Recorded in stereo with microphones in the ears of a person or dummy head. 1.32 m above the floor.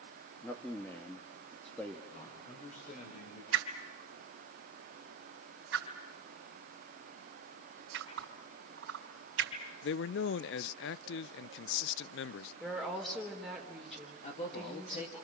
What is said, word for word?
Nothing, ma'am. It's fatal. Understanding. They were known as active and consistent members. There are also in that region Aboriginals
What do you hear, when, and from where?
0.4 s a man speaking: centre (ahead or behind), 2.5 m
2.1 s a man speaking: 50° left (ahead or behind), 5 m
3.5 s a whoosh: 85° right, 3.5 m
9.8 s a man speaking: 60° left (ahead or behind), 0.5 m
12.6 s a woman speaking: 5° right (ahead or behind), 4 m
14.2 s a man speaking: 45° left (ahead or behind), 2.5 m